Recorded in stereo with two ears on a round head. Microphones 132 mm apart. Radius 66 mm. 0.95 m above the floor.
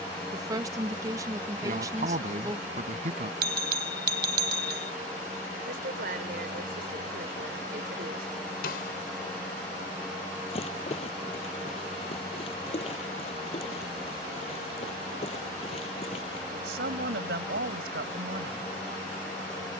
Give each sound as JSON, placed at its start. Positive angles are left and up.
{"t": 0.3, "sound": "a woman speaking", "side_deg": -20}
{"t": 1.6, "sound": "a man speaking", "side_deg": -50}
{"t": 3.4, "sound": "a bell", "side_deg": -70}
{"t": 5.6, "sound": "a woman speaking", "side_deg": -65}
{"t": 8.6, "sound": "a snare drum", "side_deg": 70}
{"t": 10.5, "sound": "a rattle", "side_deg": 40}
{"t": 16.5, "sound": "a woman speaking", "side_deg": -85}